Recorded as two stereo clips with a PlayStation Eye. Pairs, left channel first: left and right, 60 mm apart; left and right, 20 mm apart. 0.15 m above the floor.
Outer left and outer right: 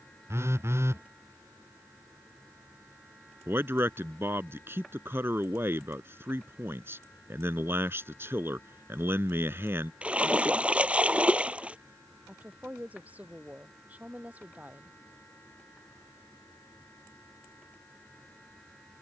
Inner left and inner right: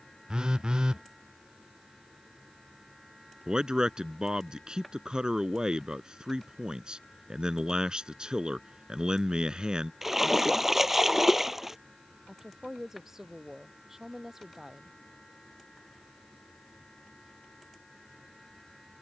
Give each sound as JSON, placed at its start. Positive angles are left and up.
{"t": 0.3, "sound": "a phone buzzing", "side_deg": -45}
{"t": 3.5, "sound": "a man speaking", "side_deg": -40}
{"t": 10.0, "sound": "a splash", "side_deg": -20}
{"t": 12.3, "sound": "a woman speaking", "side_deg": -25}